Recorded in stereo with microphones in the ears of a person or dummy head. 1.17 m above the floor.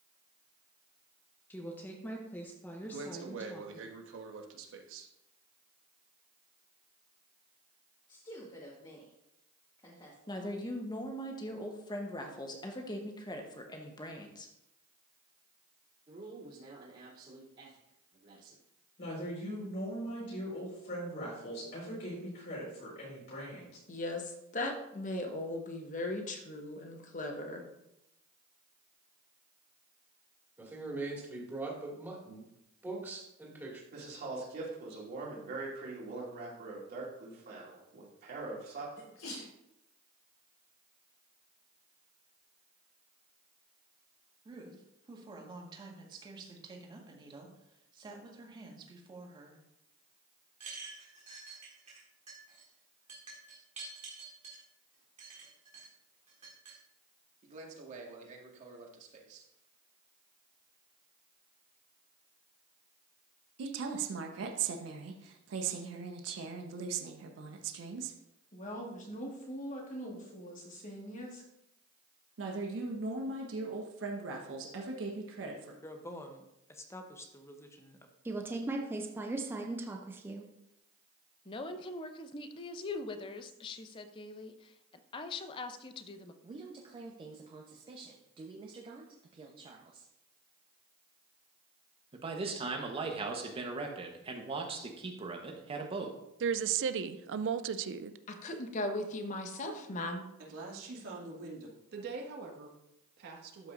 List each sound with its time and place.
1.5 s a woman speaking: 15° left (ahead or behind), 0.7 m
2.8 s a man speaking: 80° right, 1.3 m
8.1 s a woman speaking: 30° left (ahead or behind), 1.6 m
10.3 s a woman speaking: 20° left (ahead or behind), 0.9 m
16.1 s a man speaking: 40° right (ahead or behind), 3 m
19.0 s a woman speaking: 60° left (ahead or behind), 5 m
23.9 s a woman speaking: 40° left (ahead or behind), 0.9 m
30.6 s a man speaking: 10° right (ahead or behind), 2.5 m
33.9 s a man speaking: 55° right (ahead or behind), 2.5 m
39.0 s a sneeze: 85° left, 3.5 m
44.5 s a woman speaking: 25° right (ahead or behind), 1.7 m
50.6 s a clink: 40° right (ahead or behind), 1.8 m
57.4 s a man speaking: 45° right (ahead or behind), 1.8 m
63.6 s a woman speaking: 70° right (ahead or behind), 1.0 m
68.5 s a woman speaking: 40° left (ahead or behind), 1.8 m
72.4 s a woman speaking: 65° right (ahead or behind), 1.2 m
75.8 s a woman speaking: 10° left (ahead or behind), 0.7 m
78.2 s a woman speaking: 10° right (ahead or behind), 0.5 m
81.5 s a woman speaking: 30° left (ahead or behind), 0.7 m
86.4 s a woman speaking: 30° right (ahead or behind), 0.9 m
92.1 s a man speaking: 30° right (ahead or behind), 1.1 m
96.4 s a woman speaking: 60° right (ahead or behind), 0.5 m
98.3 s a woman speaking: 45° left (ahead or behind), 1.1 m
100.4 s a woman speaking: 85° right, 2.5 m
101.9 s a woman speaking: 65° right (ahead or behind), 1.7 m